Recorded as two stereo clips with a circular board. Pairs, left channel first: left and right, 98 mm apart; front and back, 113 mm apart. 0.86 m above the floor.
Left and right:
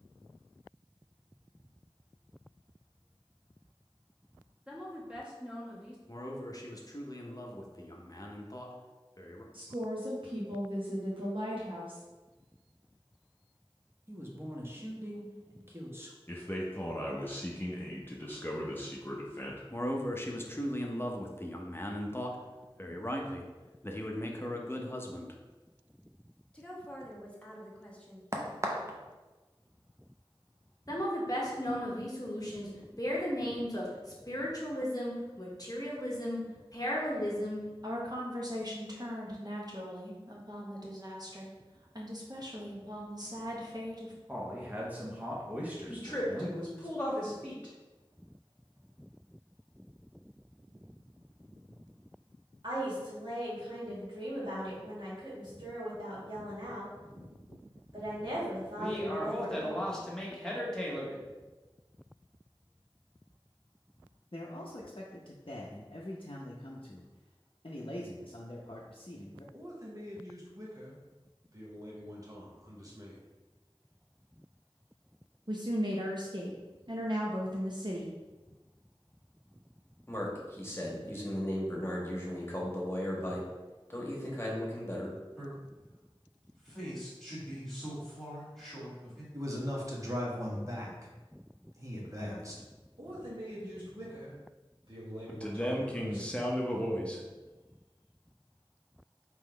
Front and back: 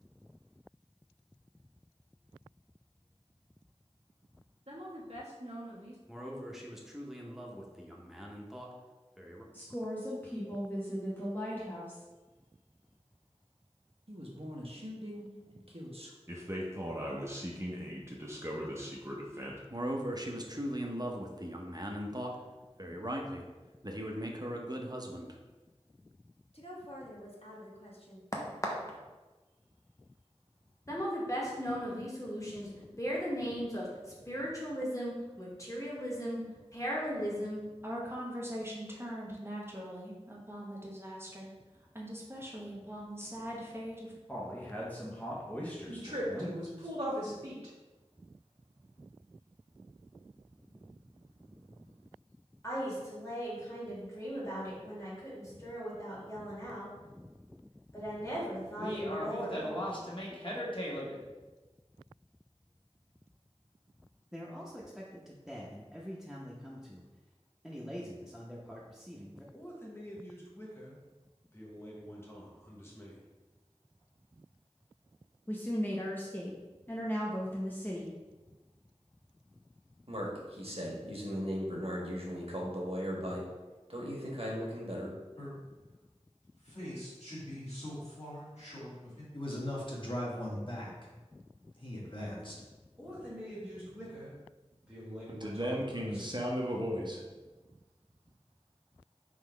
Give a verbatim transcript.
Some of the best known of these. Moreover, she was truly in love with the young man and thought very right. Scores of people visited the lighthouse. He was born a shooting and killed. If they thought I was seeking aid to discover the secret event. Moreover, she was truly in love with the young man and thought, very rightly, that he would make her a good husband. To go further was out of the question. Some of the best known of these solutions bear the names of spiritualism, materialism, parallelism. Our conversation turned naturally upon the disaster, and especially upon the sad fate of... Ollie had some hot oysters. He tripped and was pulled off his feet. I used to lay and kind of dream about it when I couldn't stir without yelling out. But I never thought... We are both at a loss to make head or tail of it. They are also expected to bed in every town they come to. Any laziness on their part receiving... Or they may have used wicker, the old lady went on, undismayed. We soon made our escape, and are now both in the city. Mark, he said, using the name Bernard usually called the lawyer by, don't you think I'm looking better? Her face should be so far short of it. It was enough to drive one back. He advanced. Or they may have used wicker. The old lady to them came the sound of a voice.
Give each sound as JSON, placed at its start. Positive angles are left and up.
{"t": 4.7, "sound": "a woman speaking", "azimuth_deg": -170, "distance_m": 0.9}
{"t": 6.1, "sound": "a man speaking", "azimuth_deg": 95, "distance_m": 0.7}
{"t": 9.5, "sound": "a woman speaking", "azimuth_deg": -70, "distance_m": 0.9}
{"t": 14.1, "sound": "a man speaking", "azimuth_deg": -155, "distance_m": 0.9}
{"t": 16.3, "sound": "a man speaking", "azimuth_deg": 135, "distance_m": 0.5}
{"t": 19.7, "sound": "a man speaking", "azimuth_deg": 145, "distance_m": 0.6}
{"t": 26.5, "sound": "a woman speaking", "azimuth_deg": 15, "distance_m": 1.0}
{"t": 28.3, "sound": "a crack", "azimuth_deg": -45, "distance_m": 0.6}
{"t": 30.9, "sound": "a woman speaking", "azimuth_deg": 50, "distance_m": 0.9}
{"t": 37.8, "sound": "a woman speaking", "azimuth_deg": -120, "distance_m": 1.0}
{"t": 44.3, "sound": "a man speaking", "azimuth_deg": -50, "distance_m": 0.7}
{"t": 45.9, "sound": "a woman speaking", "azimuth_deg": 160, "distance_m": 1.0}
{"t": 52.6, "sound": "a woman speaking", "azimuth_deg": -60, "distance_m": 1.9}
{"t": 58.8, "sound": "a man speaking", "azimuth_deg": 10, "distance_m": 1.1}
{"t": 64.3, "sound": "a man speaking", "azimuth_deg": 90, "distance_m": 0.5}
{"t": 69.5, "sound": "a man speaking", "azimuth_deg": -60, "distance_m": 0.8}
{"t": 75.5, "sound": "a woman speaking", "azimuth_deg": -70, "distance_m": 0.5}
{"t": 80.1, "sound": "a man speaking", "azimuth_deg": 155, "distance_m": 1.1}
{"t": 85.4, "sound": "a man speaking", "azimuth_deg": 5, "distance_m": 1.7}
{"t": 89.3, "sound": "a man speaking", "azimuth_deg": -35, "distance_m": 1.1}
{"t": 93.0, "sound": "a man speaking", "azimuth_deg": -100, "distance_m": 1.5}
{"t": 95.3, "sound": "a man speaking", "azimuth_deg": 160, "distance_m": 0.7}